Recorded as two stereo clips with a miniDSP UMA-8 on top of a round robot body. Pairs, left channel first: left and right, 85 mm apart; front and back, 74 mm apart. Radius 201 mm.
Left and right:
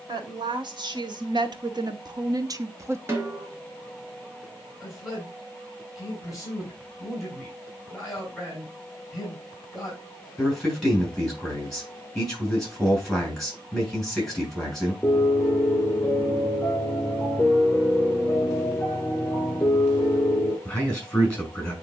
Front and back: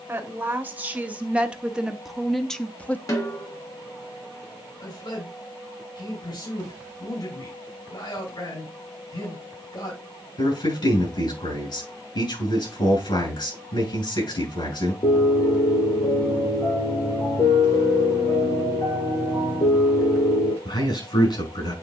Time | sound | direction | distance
0.1 | a woman speaking | 115° right | 2 m
3.1 | a snare drum | 35° right | 2.5 m
4.8 | a man speaking | straight ahead | 5.5 m
10.4 | a man speaking | 5° left | 5 m
15.0 | a piano | 20° left | 4.5 m
20.6 | a man speaking | 10° left | 5 m